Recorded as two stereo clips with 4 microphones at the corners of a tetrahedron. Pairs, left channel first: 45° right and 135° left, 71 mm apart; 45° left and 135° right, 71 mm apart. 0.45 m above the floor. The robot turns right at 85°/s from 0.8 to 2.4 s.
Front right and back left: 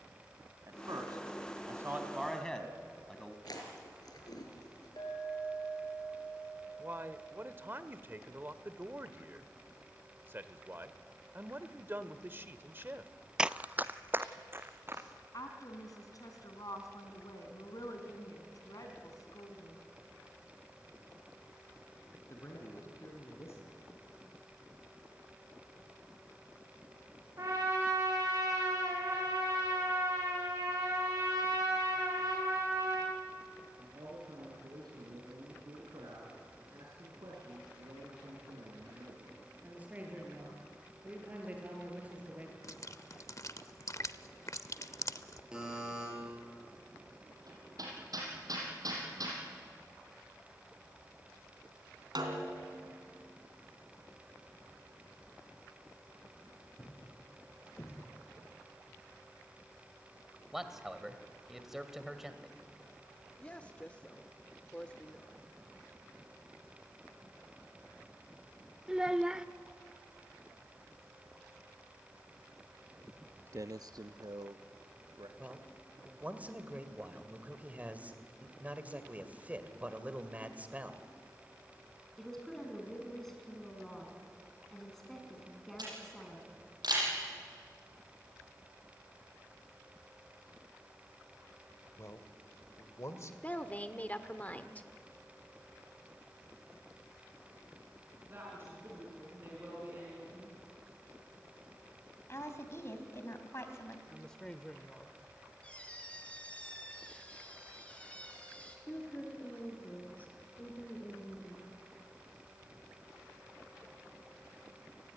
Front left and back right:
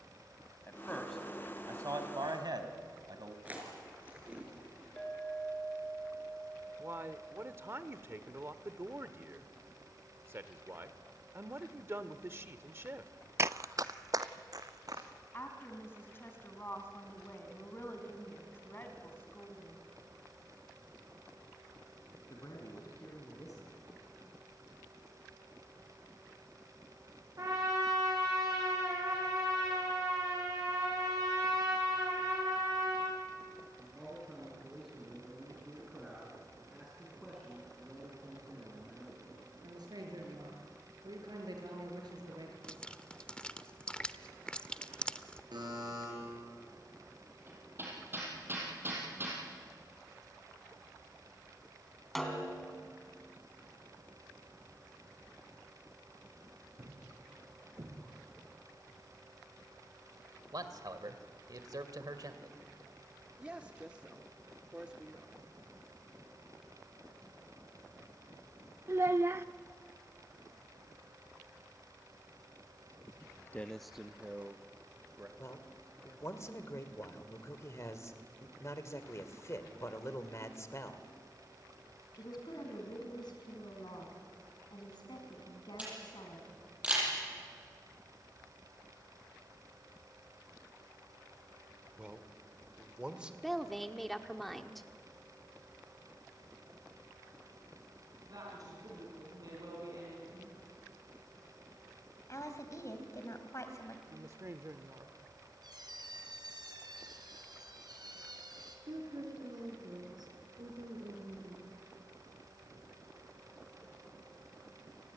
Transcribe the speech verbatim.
At first, I saw it far ahead, like a... Why, what a time you've taken to lock the door, dear, said his wife. And what have you done with the sheep and shift? After Missus Chester Ross went away, Marilla gave me a dreadful scolding. Mister Brady was purely listening. Once, however, he observed to her gently. Yes, just so. Towards the yard. Mama. Denniston Hill. Well, once in a great while, Mukoki has not exactly a fit, but a little mad spell. He was put under rigorous penal law and expected in garret society. Well, once... Belvane made up her mind. That which is biblical may well be anything. Alice and Eden did not quite so much. I'm a stranger in law. Still cooked old birds, open in the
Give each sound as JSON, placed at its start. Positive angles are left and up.
{"t": 0.7, "sound": "a man speaking", "azimuth_deg": 100, "distance_m": 3.0}
{"t": 3.5, "sound": "chewing", "azimuth_deg": -65, "distance_m": 5.0}
{"t": 5.0, "sound": "a clink", "azimuth_deg": -30, "distance_m": 6.0}
{"t": 6.8, "sound": "a man speaking", "azimuth_deg": 180, "distance_m": 1.2}
{"t": 13.4, "sound": "running footsteps", "azimuth_deg": -150, "distance_m": 0.5}
{"t": 15.3, "sound": "a woman speaking", "azimuth_deg": -15, "distance_m": 4.0}
{"t": 22.3, "sound": "a man speaking", "azimuth_deg": 5, "distance_m": 3.5}
{"t": 27.4, "sound": "a trumpet", "azimuth_deg": 180, "distance_m": 8.5}
{"t": 33.8, "sound": "a man speaking", "azimuth_deg": 140, "distance_m": 5.0}
{"t": 39.6, "sound": "a woman speaking", "azimuth_deg": -155, "distance_m": 7.0}
{"t": 42.6, "sound": "dripping", "azimuth_deg": -30, "distance_m": 0.7}
{"t": 45.5, "sound": "a buzzer", "azimuth_deg": -145, "distance_m": 9.0}
{"t": 47.5, "sound": "hammering", "azimuth_deg": 165, "distance_m": 6.5}
{"t": 52.1, "sound": "a snare drum", "azimuth_deg": 130, "distance_m": 3.5}
{"t": 56.8, "sound": "a thud", "azimuth_deg": -100, "distance_m": 4.5}
{"t": 60.5, "sound": "a man speaking", "azimuth_deg": -140, "distance_m": 2.0}
{"t": 63.4, "sound": "a woman speaking", "azimuth_deg": -85, "distance_m": 1.0}
{"t": 68.9, "sound": "a child speaking", "azimuth_deg": -155, "distance_m": 0.8}
{"t": 73.1, "sound": "footsteps", "azimuth_deg": 35, "distance_m": 0.7}
{"t": 75.4, "sound": "a man speaking", "azimuth_deg": 75, "distance_m": 2.0}
{"t": 82.2, "sound": "a woman speaking", "azimuth_deg": 40, "distance_m": 5.0}
{"t": 85.8, "sound": "a camera shutter", "azimuth_deg": 150, "distance_m": 9.5}
{"t": 92.0, "sound": "a man speaking", "azimuth_deg": -65, "distance_m": 2.0}
{"t": 93.4, "sound": "a woman speaking", "azimuth_deg": -40, "distance_m": 1.3}
{"t": 98.3, "sound": "a woman speaking", "azimuth_deg": -165, "distance_m": 5.0}
{"t": 102.3, "sound": "a woman speaking", "azimuth_deg": 5, "distance_m": 3.0}
{"t": 104.1, "sound": "a woman speaking", "azimuth_deg": -115, "distance_m": 0.9}
{"t": 105.6, "sound": "a squeak", "azimuth_deg": -115, "distance_m": 3.0}
{"t": 108.9, "sound": "a woman speaking", "azimuth_deg": -115, "distance_m": 5.5}